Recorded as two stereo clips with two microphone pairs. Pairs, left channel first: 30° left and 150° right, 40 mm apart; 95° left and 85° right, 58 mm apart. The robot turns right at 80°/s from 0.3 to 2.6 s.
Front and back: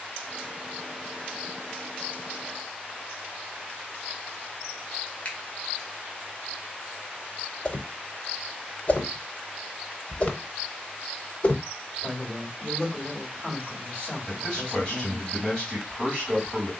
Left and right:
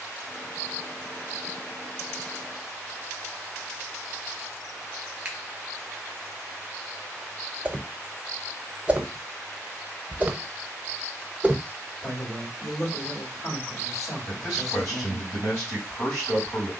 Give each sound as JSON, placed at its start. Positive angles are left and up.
{"t": 5.2, "sound": "a finger snap", "azimuth_deg": -10, "distance_m": 0.9}
{"t": 7.7, "sound": "a whoosh", "azimuth_deg": -20, "distance_m": 0.7}
{"t": 12.0, "sound": "a man speaking", "azimuth_deg": 105, "distance_m": 2.5}
{"t": 14.3, "sound": "a man speaking", "azimuth_deg": 100, "distance_m": 2.5}